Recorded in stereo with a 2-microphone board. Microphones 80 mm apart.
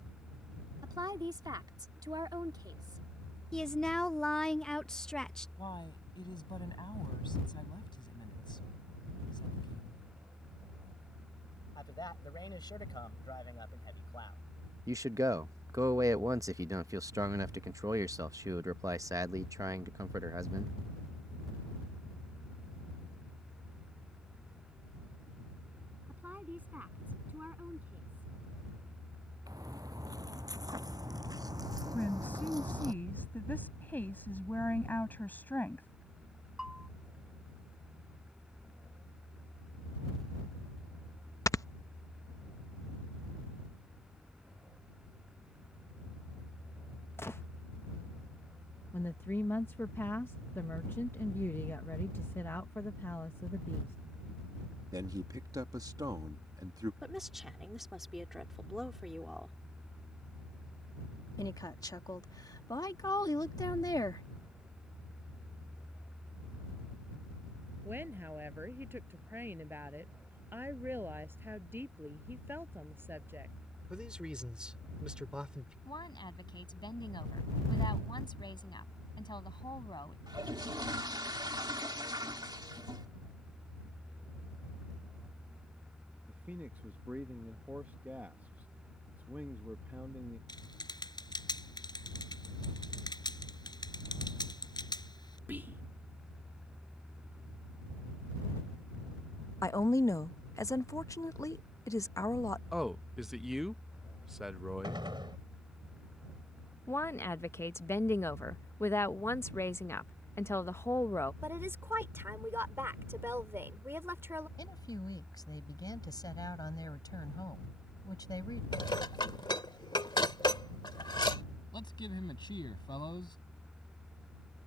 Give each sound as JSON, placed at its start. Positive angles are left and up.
{"t": 0.8, "sound": "a woman speaking", "side_deg": -60}
{"t": 3.5, "sound": "a woman speaking", "side_deg": 10}
{"t": 5.6, "sound": "a woman speaking", "side_deg": 85}
{"t": 11.8, "sound": "a man speaking", "side_deg": 65}
{"t": 14.9, "sound": "a man speaking", "side_deg": -45}
{"t": 26.1, "sound": "a woman speaking", "side_deg": -20}
{"t": 29.5, "sound": "footsteps", "side_deg": -55}
{"t": 31.9, "sound": "a woman speaking", "side_deg": 25}
{"t": 36.6, "sound": "a bell", "side_deg": -10}
{"t": 41.5, "sound": "snoring", "side_deg": 45}
{"t": 47.2, "sound": "a gunshot", "side_deg": 35}
{"t": 48.9, "sound": "a woman speaking", "side_deg": 30}
{"t": 54.9, "sound": "a man speaking", "side_deg": -55}
{"t": 57.0, "sound": "a woman speaking", "side_deg": -5}
{"t": 61.4, "sound": "a woman speaking", "side_deg": 55}
{"t": 67.8, "sound": "a woman speaking", "side_deg": -30}
{"t": 73.9, "sound": "a man speaking", "side_deg": -15}
{"t": 75.8, "sound": "a woman speaking", "side_deg": 75}
{"t": 80.3, "sound": "a toilet flushing", "side_deg": -70}
{"t": 86.3, "sound": "a man speaking", "side_deg": -20}
{"t": 90.5, "sound": "typing on a keyboard", "side_deg": 70}
{"t": 95.5, "sound": "whispering", "side_deg": -30}
{"t": 99.6, "sound": "a woman speaking", "side_deg": 45}
{"t": 102.7, "sound": "a man speaking", "side_deg": -5}
{"t": 104.8, "sound": "a gunshot", "side_deg": -80}
{"t": 106.9, "sound": "a woman speaking", "side_deg": 35}
{"t": 111.4, "sound": "a woman speaking", "side_deg": -35}
{"t": 114.6, "sound": "a woman speaking", "side_deg": 55}
{"t": 118.7, "sound": "dishes clattering", "side_deg": 85}
{"t": 121.7, "sound": "a man speaking", "side_deg": 75}